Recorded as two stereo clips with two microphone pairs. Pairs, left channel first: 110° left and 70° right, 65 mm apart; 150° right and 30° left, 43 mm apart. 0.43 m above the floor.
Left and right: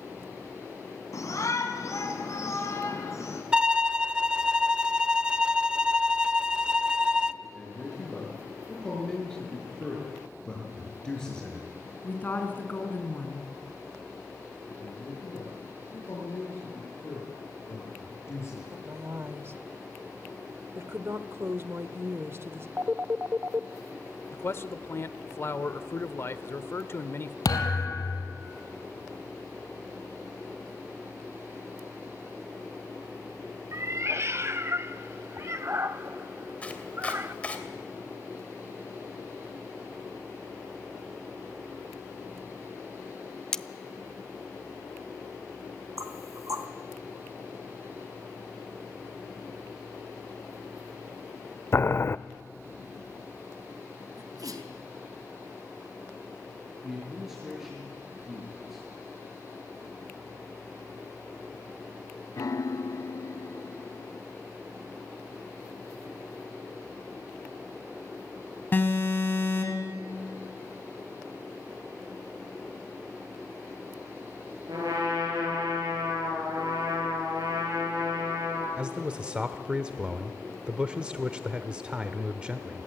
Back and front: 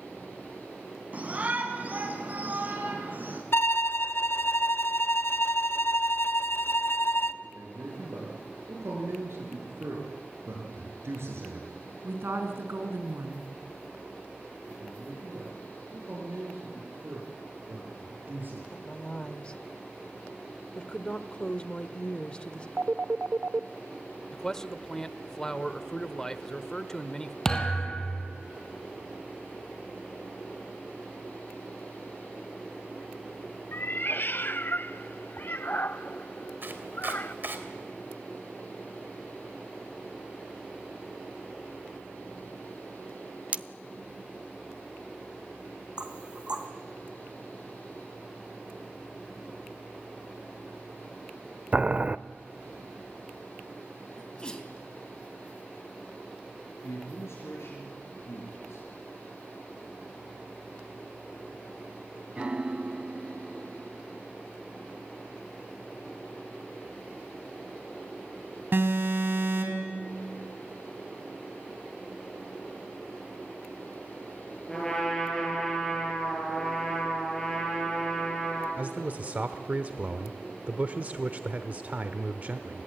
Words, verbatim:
We thought of the golden one. My eyes. I could not close my ears to this. The quest of the plant, flower, or fruit of life is referred to in many The administration meetings. As there was a soft breeze blowing, the bushes to which the head was tied moved gently,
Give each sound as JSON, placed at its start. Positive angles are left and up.
{"t": 1.1, "sound": "a shout", "azimuth_deg": 80, "distance_m": 4.0}
{"t": 3.5, "sound": "a violin", "azimuth_deg": -145, "distance_m": 0.6}
{"t": 7.4, "sound": "a man speaking", "azimuth_deg": 35, "distance_m": 8.5}
{"t": 12.0, "sound": "a woman speaking", "azimuth_deg": 50, "distance_m": 4.0}
{"t": 14.7, "sound": "a man speaking", "azimuth_deg": 65, "distance_m": 9.5}
{"t": 18.7, "sound": "a woman speaking", "azimuth_deg": -95, "distance_m": 1.3}
{"t": 22.8, "sound": "a phone ringing", "azimuth_deg": -15, "distance_m": 0.6}
{"t": 24.3, "sound": "a man speaking", "azimuth_deg": 140, "distance_m": 1.1}
{"t": 27.4, "sound": "a thud", "azimuth_deg": 135, "distance_m": 3.0}
{"t": 33.7, "sound": "a cat meowing", "azimuth_deg": -115, "distance_m": 0.7}
{"t": 36.6, "sound": "chopping", "azimuth_deg": 50, "distance_m": 2.5}
{"t": 43.5, "sound": "cutlery clinking", "azimuth_deg": 40, "distance_m": 0.6}
{"t": 46.0, "sound": "knocking", "azimuth_deg": -35, "distance_m": 2.5}
{"t": 51.7, "sound": "boiling", "azimuth_deg": 70, "distance_m": 0.5}
{"t": 54.2, "sound": "a sneeze", "azimuth_deg": -85, "distance_m": 3.0}
{"t": 56.8, "sound": "a man speaking", "azimuth_deg": -150, "distance_m": 6.5}
{"t": 62.4, "sound": "a piano", "azimuth_deg": 85, "distance_m": 0.5}
{"t": 68.7, "sound": "an alarm", "azimuth_deg": 55, "distance_m": 4.5}
{"t": 74.7, "sound": "a trumpet", "azimuth_deg": -70, "distance_m": 7.5}
{"t": 78.8, "sound": "a man speaking", "azimuth_deg": 0, "distance_m": 1.0}